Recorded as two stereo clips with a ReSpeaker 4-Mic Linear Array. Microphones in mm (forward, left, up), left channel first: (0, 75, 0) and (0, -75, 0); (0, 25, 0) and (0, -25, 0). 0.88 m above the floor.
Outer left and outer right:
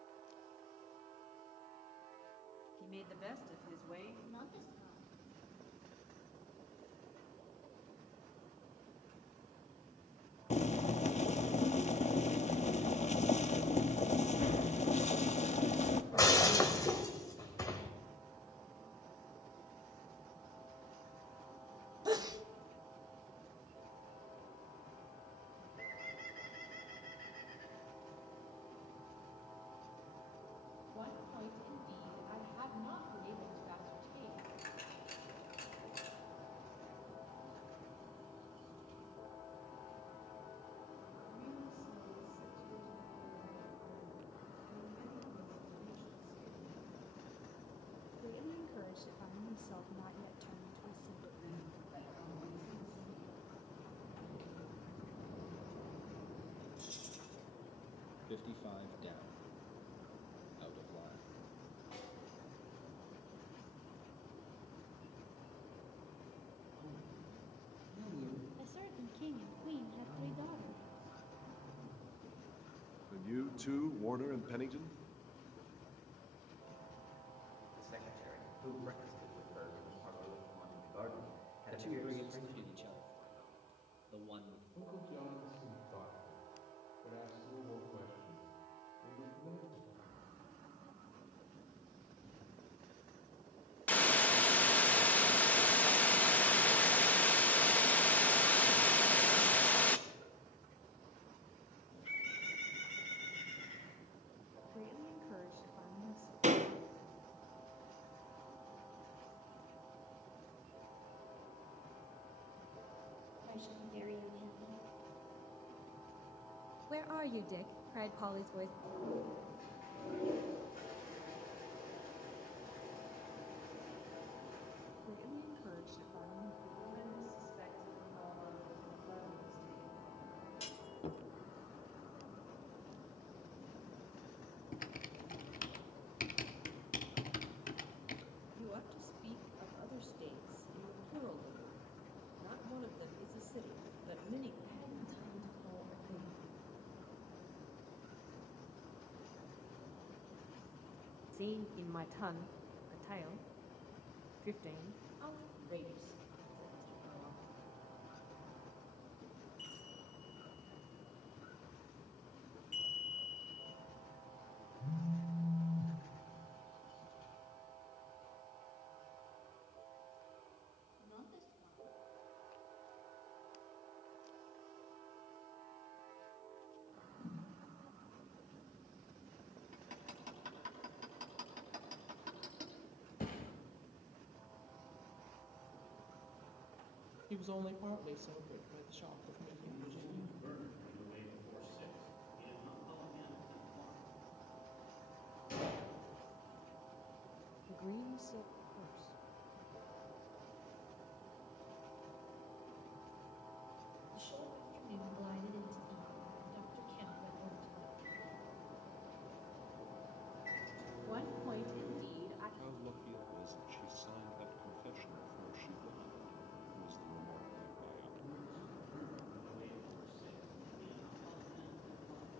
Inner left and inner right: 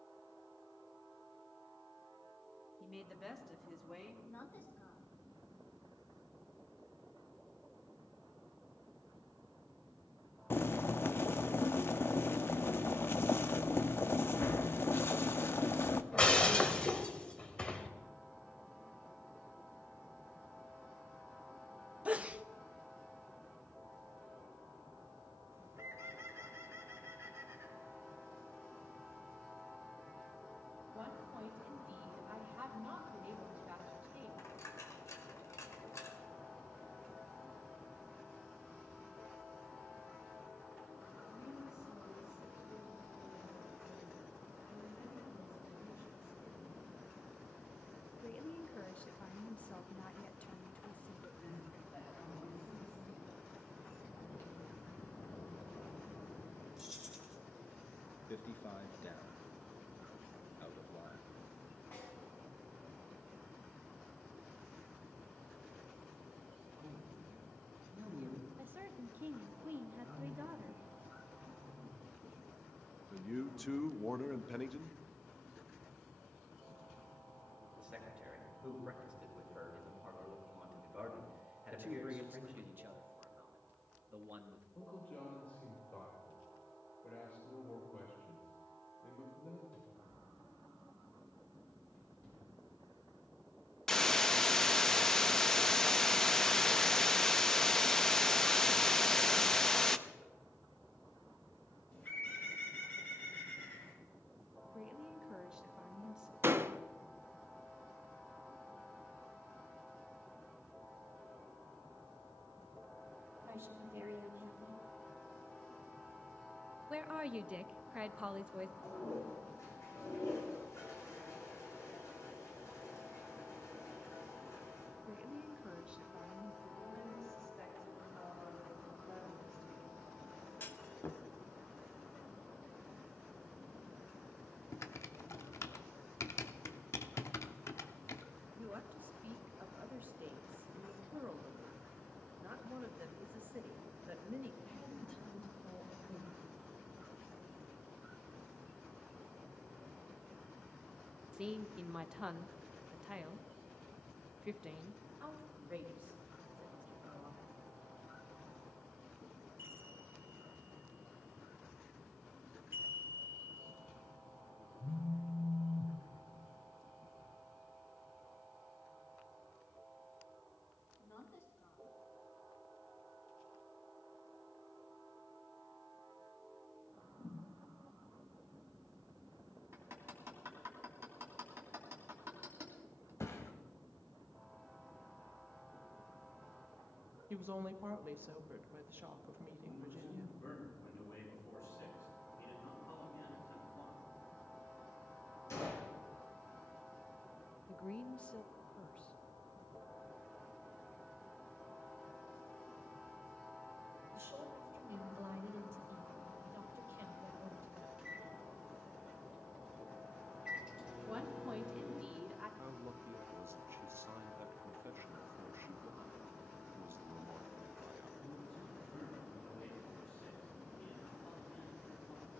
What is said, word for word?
He made the best of his way. Not yet turning to a secret room. Fifty-five down. Out of line. A certain king and queen had three daughters. And you too, Warner and Pennington? The secretary, who breakfasted with her in the parlor looking onto the garden, had a very afraid of each other for a moment. The one with Uncle John seemed thoughtful, but asked no more questions. They looked menacing. Greatly encouraged to find himself. I shall be very unhappy. Where are you, Dick? Cried Polly's voice. Greatly encouraged to find him. The woman was suspected of uh, making a letter was taken from her. You ought to speak of other states in the plural number. Not one of them is a city, but many. I hadn't time to call everyone. Seen in my ton, a tail. Fifteen. Outrageous, said Mister Furlong. Not this time. He was only partly sobered by the shock of meeting Virginia. Bernard went away before six. He did not call again at ten o'clock. The green silk purse. The short afternoon glided into evening, and Doctor Kemp went home to bed. One point indeed I... How lucky it was that she signed that confession before she died, was the remark made by Al. Missus Bernard went away before six. He did not call again at ten o'clock.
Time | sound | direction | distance
2.8 | a woman speaking | centre (ahead or behind) | 1.2 m
4.2 | a woman speaking | 40° left (ahead or behind) | 1.9 m
10.5 | boiling | 50° left (ahead or behind) | 0.6 m
16.1 | breaking glass | 25° left (ahead or behind) | 1.3 m
22.1 | a sneeze | 25° right (ahead or behind) | 0.5 m
25.5 | a bird | 75° right (ahead or behind) | 2.5 m
30.9 | a woman speaking | 30° right (ahead or behind) | 4.5 m
34.4 | a dropped coin | 80° left | 1.6 m
41.2 | a woman speaking | 80° left | 6.5 m
48.2 | a woman speaking | 30° left (ahead or behind) | 1.0 m
51.4 | a man speaking | 25° left (ahead or behind) | 6 m
53.8 | snoring | 60° left (ahead or behind) | 3.5 m
56.8 | keys jangling | 5° right (ahead or behind) | 5 m
58.3 | a man speaking | 40° left (ahead or behind) | 1.0 m
61.9 | a snare drum | 45° left (ahead or behind) | 7 m
66.8 | a woman speaking | 40° right (ahead or behind) | 4 m
68.6 | a woman speaking | 45° right (ahead or behind) | 1.1 m
70.0 | a man speaking | 40° right (ahead or behind) | 3.5 m
73.1 | a man speaking | centre (ahead or behind) | 0.7 m
77.8 | a man speaking | 20° right (ahead or behind) | 4 m
81.7 | a man speaking | 40° right (ahead or behind) | 1.2 m
84.8 | a man speaking | 35° left (ahead or behind) | 3 m
89.7 | a cupboard door | 35° left (ahead or behind) | 9 m
93.9 | a hiss | 10° left (ahead or behind) | 0.6 m
101.9 | a bird | 45° left (ahead or behind) | 6.5 m
104.7 | a woman speaking | 15° right (ahead or behind) | 0.9 m
106.4 | a door slam | 55° right (ahead or behind) | 0.5 m
113.4 | a woman speaking | 60° right (ahead or behind) | 2.5 m
116.9 | a woman speaking | 25° right (ahead or behind) | 0.6 m
118.8 | a toilet flushing | 85° left | 6.5 m
125.1 | a woman speaking | 25° right (ahead or behind) | 1.1 m
126.6 | a woman speaking | 20° left (ahead or behind) | 7 m
130.6 | a clunk | 45° left (ahead or behind) | 0.9 m
134.7 | typing on a keyboard | 70° left (ahead or behind) | 0.7 m
138.6 | a woman speaking | 40° right (ahead or behind) | 1.2 m
144.6 | a woman speaking | 20° left (ahead or behind) | 3.5 m
151.3 | a woman speaking | 15° right (ahead or behind) | 0.7 m
155.2 | a woman speaking | 30° right (ahead or behind) | 3.5 m
159.6 | a chime | 55° right (ahead or behind) | 3.5 m
164.8 | a phone buzzing | 75° left (ahead or behind) | 1.4 m
171.0 | a woman speaking | 60° left (ahead or behind) | 1.9 m
177.2 | a thud | 70° left (ahead or behind) | 9 m
179.7 | hammering | 65° right (ahead or behind) | 3 m
183.2 | a thud | 65° left (ahead or behind) | 1.5 m
187.3 | a woman speaking | 45° right (ahead or behind) | 1.0 m
189.7 | a man speaking | 70° left (ahead or behind) | 8 m
195.5 | a gunshot | 70° left (ahead or behind) | 5 m
197.7 | a woman speaking | 25° left (ahead or behind) | 0.6 m
204.1 | a woman speaking | 60° right (ahead or behind) | 3 m
208.0 | a microwave | 20° right (ahead or behind) | 2.5 m
211.0 | a woman speaking | 20° right (ahead or behind) | 2.0 m
212.6 | a man speaking | 55° right (ahead or behind) | 0.7 m
218.2 | a man speaking | 40° left (ahead or behind) | 6.5 m